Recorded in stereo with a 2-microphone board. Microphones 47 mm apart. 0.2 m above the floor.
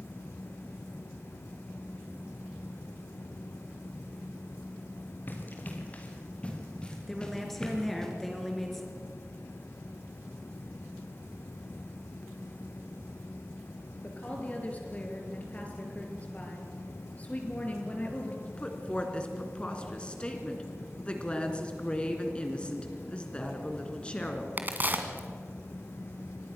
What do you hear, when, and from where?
5.3 s running footsteps: 40° left (ahead or behind), 3.5 m; by 8.1 s 10° left (ahead or behind), 5 m
7.1 s a woman speaking: 5° left (ahead or behind), 3.5 m
14.0 s a woman speaking: 30° left (ahead or behind), 4 m
18.4 s a woman speaking: 20° left (ahead or behind), 2.5 m
24.6 s a crack: 40° right (ahead or behind), 1.9 m